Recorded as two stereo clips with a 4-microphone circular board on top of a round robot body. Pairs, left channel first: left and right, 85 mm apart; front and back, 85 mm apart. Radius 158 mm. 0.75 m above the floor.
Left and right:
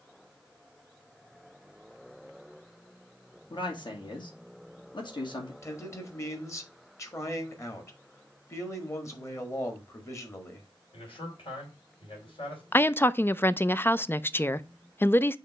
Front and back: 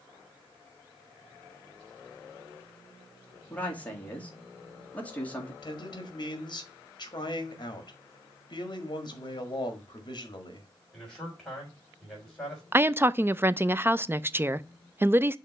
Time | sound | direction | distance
3.5 | a man speaking | 70° left | 2.5 m
5.6 | a man speaking | 35° left | 1.8 m
10.9 | a man speaking | 75° left | 3 m
12.7 | a woman speaking | 135° left | 0.5 m